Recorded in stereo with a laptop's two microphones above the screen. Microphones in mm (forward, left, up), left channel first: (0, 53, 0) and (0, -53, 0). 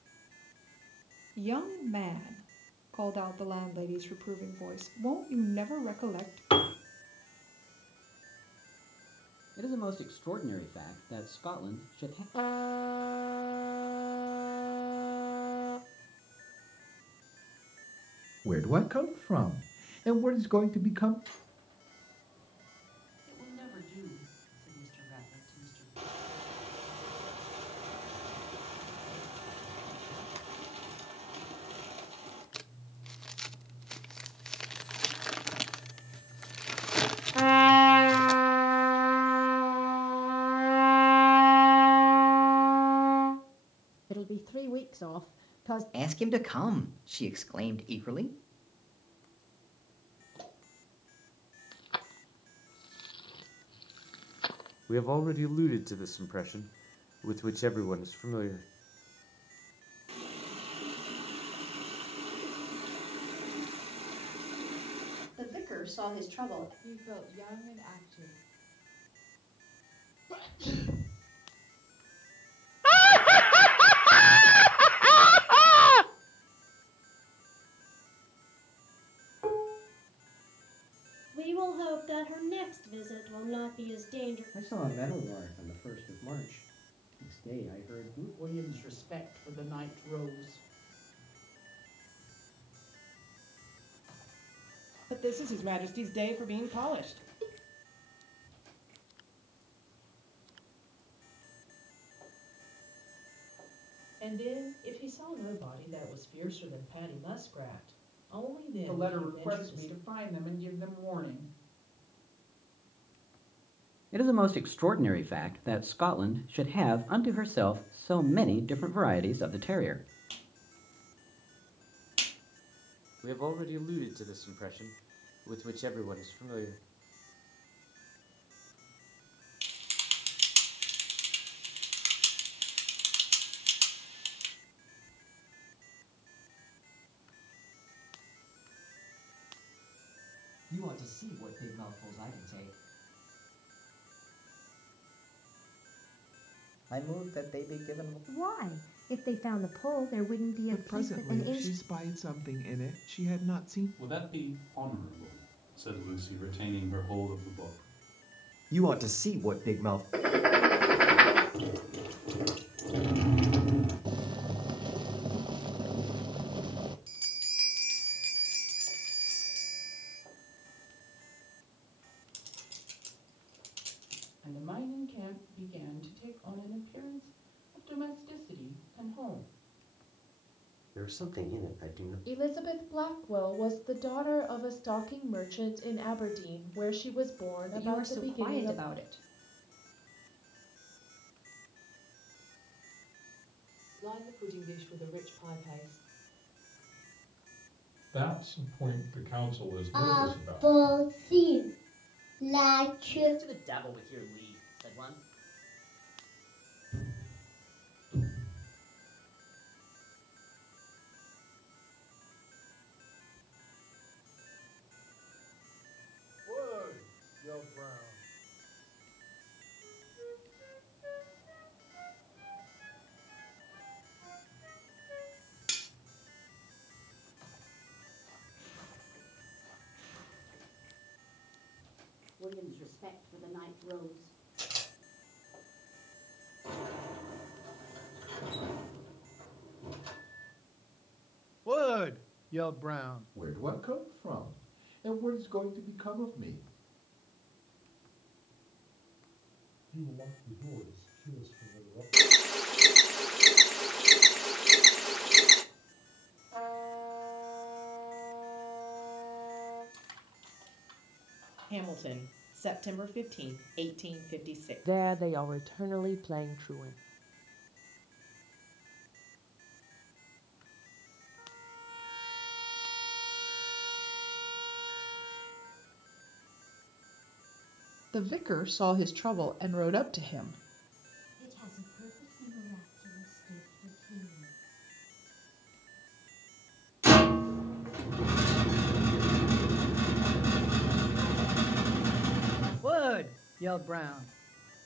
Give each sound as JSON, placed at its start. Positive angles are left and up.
{"t": 1.4, "sound": "a woman speaking", "side_deg": -75, "distance_m": 1.5}
{"t": 6.5, "sound": "a piano", "side_deg": 55, "distance_m": 1.1}
{"t": 9.6, "sound": "a man speaking", "side_deg": 45, "distance_m": 1.0}
{"t": 12.3, "sound": "a trumpet", "side_deg": 55, "distance_m": 0.6}
{"t": 18.4, "sound": "a man speaking", "side_deg": -5, "distance_m": 1.0}
{"t": 21.2, "sound": "a squeak", "side_deg": -50, "distance_m": 4.5}
{"t": 23.3, "sound": "a woman speaking", "side_deg": 0, "distance_m": 3.5}
{"t": 26.0, "sound": "crushing", "side_deg": -80, "distance_m": 2.0}
{"t": 32.5, "sound": "crumpling", "side_deg": 5, "distance_m": 0.5}
{"t": 37.4, "sound": "a trumpet", "side_deg": -15, "distance_m": 2.0}
{"t": 44.1, "sound": "a woman speaking", "side_deg": 35, "distance_m": 0.6}
{"t": 45.9, "sound": "a man speaking", "side_deg": -5, "distance_m": 1.5}
{"t": 50.4, "sound": "a pop", "side_deg": -55, "distance_m": 4.0}
{"t": 51.7, "sound": "keys jangling", "side_deg": 50, "distance_m": 0.5}
{"t": 54.9, "sound": "a man speaking", "side_deg": 30, "distance_m": 0.6}
{"t": 60.1, "sound": "a running tap", "side_deg": -70, "distance_m": 1.7}
{"t": 65.4, "sound": "a woman speaking", "side_deg": -45, "distance_m": 5.0}
{"t": 66.8, "sound": "a woman speaking", "side_deg": -40, "distance_m": 3.0}
{"t": 70.3, "sound": "a sneeze", "side_deg": 45, "distance_m": 1.0}
{"t": 72.8, "sound": "laughter", "side_deg": 15, "distance_m": 0.5}
{"t": 79.4, "sound": "dishes clattering", "side_deg": -20, "distance_m": 1.7}
{"t": 81.3, "sound": "a woman speaking", "side_deg": -80, "distance_m": 3.0}
{"t": 84.5, "sound": "a man speaking", "side_deg": 25, "distance_m": 1.6}
{"t": 88.4, "sound": "a woman speaking", "side_deg": -5, "distance_m": 3.5}
{"t": 95.1, "sound": "a man speaking", "side_deg": -80, "distance_m": 2.0}
{"t": 97.4, "sound": "a cowbell", "side_deg": -65, "distance_m": 0.6}
{"t": 104.2, "sound": "a woman speaking", "side_deg": -70, "distance_m": 4.5}
{"t": 108.9, "sound": "a woman speaking", "side_deg": -55, "distance_m": 4.5}
{"t": 114.1, "sound": "a man speaking", "side_deg": -15, "distance_m": 1.4}
{"t": 120.3, "sound": "a clap", "side_deg": -65, "distance_m": 2.5}
{"t": 123.2, "sound": "a man speaking", "side_deg": -40, "distance_m": 1.8}
{"t": 129.6, "sound": "typing on a keyboard", "side_deg": -75, "distance_m": 1.6}
{"t": 135.1, "sound": "whispering", "side_deg": -30, "distance_m": 4.0}
{"t": 140.7, "sound": "a man speaking", "side_deg": -40, "distance_m": 5.5}
{"t": 146.9, "sound": "a man speaking", "side_deg": 30, "distance_m": 1.8}
{"t": 148.3, "sound": "a woman speaking", "side_deg": 30, "distance_m": 0.8}
{"t": 150.7, "sound": "a woman speaking", "side_deg": 0, "distance_m": 1.3}
{"t": 154.0, "sound": "a man speaking", "side_deg": -50, "distance_m": 5.5}
{"t": 158.7, "sound": "a man speaking", "side_deg": -25, "distance_m": 1.1}
{"t": 160.1, "sound": "writing", "side_deg": -10, "distance_m": 1.6}
{"t": 161.5, "sound": "dripping", "side_deg": -60, "distance_m": 4.5}
{"t": 164.1, "sound": "boiling", "side_deg": -45, "distance_m": 0.8}
{"t": 167.1, "sound": "a bell", "side_deg": -60, "distance_m": 2.0}
{"t": 172.3, "sound": "a clink", "side_deg": -65, "distance_m": 3.0}
{"t": 174.4, "sound": "a woman speaking", "side_deg": -55, "distance_m": 4.5}
{"t": 180.9, "sound": "a man speaking", "side_deg": -35, "distance_m": 3.5}
{"t": 182.3, "sound": "a woman speaking", "side_deg": 40, "distance_m": 1.8}
{"t": 187.7, "sound": "a woman speaking", "side_deg": -35, "distance_m": 1.8}
{"t": 194.0, "sound": "a woman speaking", "side_deg": -60, "distance_m": 4.5}
{"t": 198.1, "sound": "a man speaking", "side_deg": -40, "distance_m": 5.0}
{"t": 199.9, "sound": "singing", "side_deg": -50, "distance_m": 4.5}
{"t": 203.4, "sound": "a man speaking", "side_deg": -40, "distance_m": 4.5}
{"t": 206.9, "sound": "a thud", "side_deg": -60, "distance_m": 1.9}
{"t": 213.4, "sound": "whispering", "side_deg": 10, "distance_m": 0.9}
{"t": 216.5, "sound": "a man speaking", "side_deg": -50, "distance_m": 5.5}
{"t": 219.8, "sound": "a flute", "side_deg": 5, "distance_m": 3.0}
{"t": 225.7, "sound": "cutlery clinking", "side_deg": 0, "distance_m": 2.5}
{"t": 232.4, "sound": "a woman speaking", "side_deg": -30, "distance_m": 3.5}
{"t": 234.6, "sound": "a camera shutter", "side_deg": -45, "distance_m": 4.0}
{"t": 236.6, "sound": "a sliding door", "side_deg": -55, "distance_m": 4.0}
{"t": 241.7, "sound": "a man speaking", "side_deg": 5, "distance_m": 0.8}
{"t": 243.3, "sound": "a man speaking", "side_deg": -50, "distance_m": 2.5}
{"t": 249.9, "sound": "a man speaking", "side_deg": -60, "distance_m": 4.5}
{"t": 252.1, "sound": "an alarm", "side_deg": 0, "distance_m": 1.3}
{"t": 256.5, "sound": "a trumpet", "side_deg": -45, "distance_m": 5.5}
{"t": 259.9, "sound": "crushing", "side_deg": -45, "distance_m": 5.5}
{"t": 261.7, "sound": "a woman speaking", "side_deg": -85, "distance_m": 1.7}
{"t": 264.9, "sound": "a woman speaking", "side_deg": -45, "distance_m": 0.5}
{"t": 271.4, "sound": "a trumpet", "side_deg": -45, "distance_m": 0.6}
{"t": 278.1, "sound": "a woman speaking", "side_deg": -50, "distance_m": 1.1}
{"t": 281.4, "sound": "a woman speaking", "side_deg": -50, "distance_m": 5.0}
{"t": 287.0, "sound": "a rattle", "side_deg": -25, "distance_m": 2.0}
{"t": 292.8, "sound": "a man speaking", "side_deg": -15, "distance_m": 1.1}